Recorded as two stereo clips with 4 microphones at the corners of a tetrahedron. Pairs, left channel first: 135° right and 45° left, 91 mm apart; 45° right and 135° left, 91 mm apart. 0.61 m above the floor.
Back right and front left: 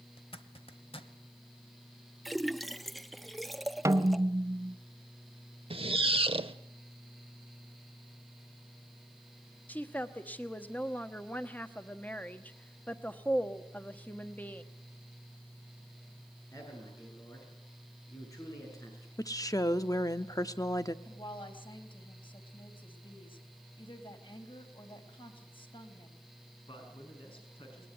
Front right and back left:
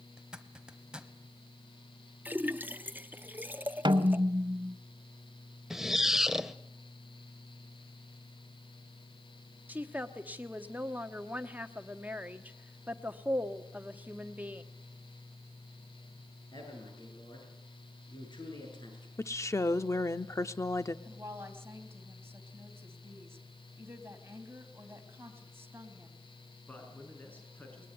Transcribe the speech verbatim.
She felt that she was no longer one half of a marriage, but the whole of a human being. Heaven, my dear Lord, you truly attend. Which shows wherein personal identity. And while I sang to him such notes as these, either that anger or that conscience stung him. But when the guest touches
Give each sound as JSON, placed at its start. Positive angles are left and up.
{"t": 0.2, "sound": "a zipper", "azimuth_deg": -145, "distance_m": 1.2}
{"t": 2.2, "sound": "a splash", "azimuth_deg": 135, "distance_m": 0.5}
{"t": 3.9, "sound": "a snare drum", "azimuth_deg": 100, "distance_m": 0.8}
{"t": 5.7, "sound": "a squeak", "azimuth_deg": 50, "distance_m": 0.7}
{"t": 9.7, "sound": "a woman speaking", "azimuth_deg": 175, "distance_m": 1.1}
{"t": 16.5, "sound": "a man speaking", "azimuth_deg": -85, "distance_m": 7.5}
{"t": 19.2, "sound": "a woman speaking", "azimuth_deg": -95, "distance_m": 0.9}
{"t": 21.1, "sound": "a woman speaking", "azimuth_deg": -160, "distance_m": 3.5}
{"t": 26.7, "sound": "a man speaking", "azimuth_deg": -120, "distance_m": 5.5}